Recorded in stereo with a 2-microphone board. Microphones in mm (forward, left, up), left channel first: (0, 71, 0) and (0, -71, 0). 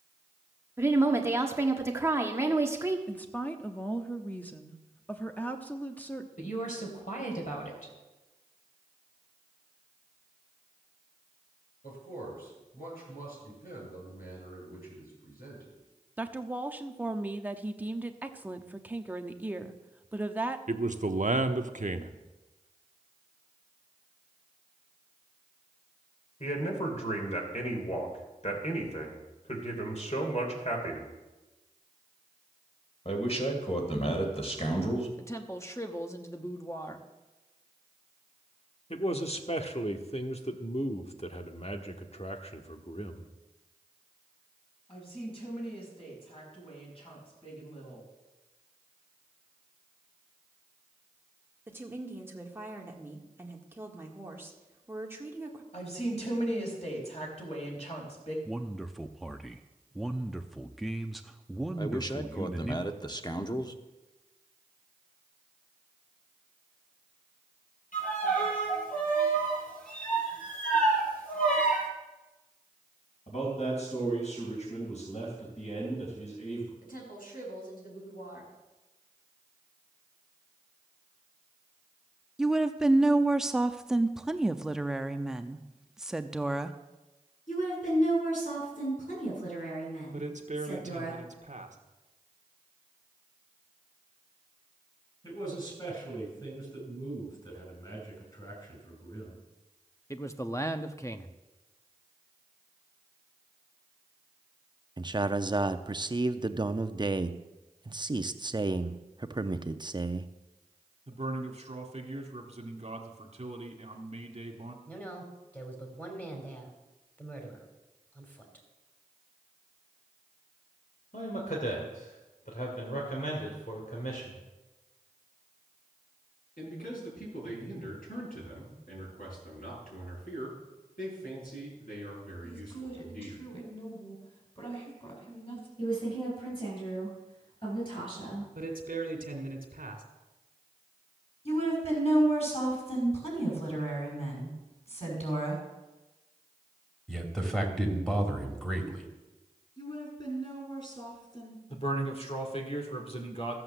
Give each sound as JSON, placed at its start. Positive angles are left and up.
{"t": 0.8, "sound": "a woman speaking", "side_deg": -15, "distance_m": 1.3}
{"t": 3.1, "sound": "a woman speaking", "side_deg": 10, "distance_m": 1.0}
{"t": 6.4, "sound": "a woman speaking", "side_deg": 60, "distance_m": 2.5}
{"t": 11.8, "sound": "a man speaking", "side_deg": 80, "distance_m": 8.5}
{"t": 16.2, "sound": "a woman speaking", "side_deg": -10, "distance_m": 0.8}
{"t": 20.7, "sound": "a man speaking", "side_deg": -60, "distance_m": 0.9}
{"t": 26.4, "sound": "a man speaking", "side_deg": 50, "distance_m": 3.0}
{"t": 33.0, "sound": "a man speaking", "side_deg": 45, "distance_m": 2.5}
{"t": 35.2, "sound": "a woman speaking", "side_deg": 20, "distance_m": 1.0}
{"t": 38.9, "sound": "a man speaking", "side_deg": 45, "distance_m": 1.2}
{"t": 44.9, "sound": "a woman speaking", "side_deg": 40, "distance_m": 5.5}
{"t": 51.7, "sound": "a woman speaking", "side_deg": -15, "distance_m": 1.8}
{"t": 55.7, "sound": "a woman speaking", "side_deg": 45, "distance_m": 4.0}
{"t": 58.5, "sound": "a man speaking", "side_deg": 0, "distance_m": 0.5}
{"t": 61.8, "sound": "a man speaking", "side_deg": 30, "distance_m": 0.9}
{"t": 67.9, "sound": "a violin", "side_deg": 70, "distance_m": 5.0}
{"t": 73.3, "sound": "a man speaking", "side_deg": 50, "distance_m": 3.5}
{"t": 76.8, "sound": "a woman speaking", "side_deg": 75, "distance_m": 5.0}
{"t": 82.4, "sound": "a woman speaking", "side_deg": -5, "distance_m": 0.6}
{"t": 87.5, "sound": "a woman speaking", "side_deg": 60, "distance_m": 7.5}
{"t": 90.1, "sound": "a man speaking", "side_deg": -55, "distance_m": 1.4}
{"t": 95.2, "sound": "a man speaking", "side_deg": 30, "distance_m": 6.0}
{"t": 100.1, "sound": "a man speaking", "side_deg": 20, "distance_m": 0.7}
{"t": 105.0, "sound": "a man speaking", "side_deg": -30, "distance_m": 0.6}
{"t": 111.1, "sound": "a man speaking", "side_deg": -45, "distance_m": 1.8}
{"t": 114.9, "sound": "a woman speaking", "side_deg": 10, "distance_m": 3.0}
{"t": 121.1, "sound": "a man speaking", "side_deg": 65, "distance_m": 2.5}
{"t": 126.6, "sound": "a man speaking", "side_deg": 70, "distance_m": 6.0}
{"t": 132.4, "sound": "a woman speaking", "side_deg": 40, "distance_m": 4.5}
{"t": 135.8, "sound": "a woman speaking", "side_deg": 35, "distance_m": 9.0}
{"t": 138.6, "sound": "a man speaking", "side_deg": -70, "distance_m": 2.0}
{"t": 141.4, "sound": "a woman speaking", "side_deg": 45, "distance_m": 5.5}
{"t": 147.1, "sound": "a man speaking", "side_deg": 5, "distance_m": 2.5}
{"t": 149.8, "sound": "a woman speaking", "side_deg": 35, "distance_m": 5.5}
{"t": 151.7, "sound": "a man speaking", "side_deg": 45, "distance_m": 2.0}